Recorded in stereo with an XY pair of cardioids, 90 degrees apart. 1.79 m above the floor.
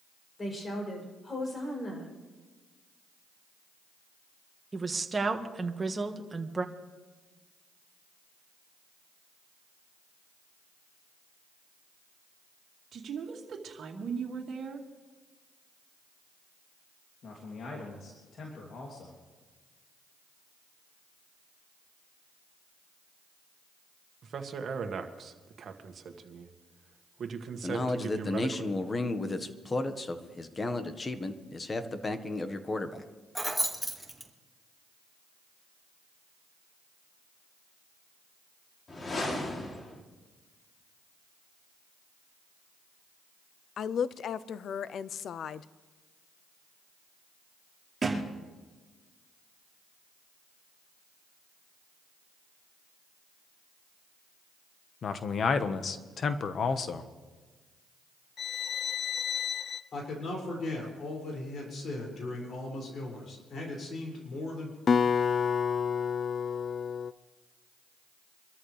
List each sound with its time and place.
0.4 s a woman speaking: 30° left, 8 m
4.7 s a woman speaking: 25° right, 1.8 m
12.9 s a woman speaking: 60° right, 2.5 m
17.2 s a man speaking: 60° left, 3 m
24.2 s a man speaking: 55° right, 2.0 m
27.6 s a man speaking: 30° left, 1.6 m
33.4 s keys jangling: 5° right, 2 m
38.9 s a whoosh: 40° left, 3 m
43.8 s a woman speaking: 65° left, 0.6 m
48.0 s a thud: 30° right, 5.5 m
55.0 s a man speaking: 55° left, 1.4 m
58.4 s a violin: 55° left, 0.8 m
59.9 s a man speaking: 55° left, 6.5 m
64.9 s a guitar: 55° left, 0.5 m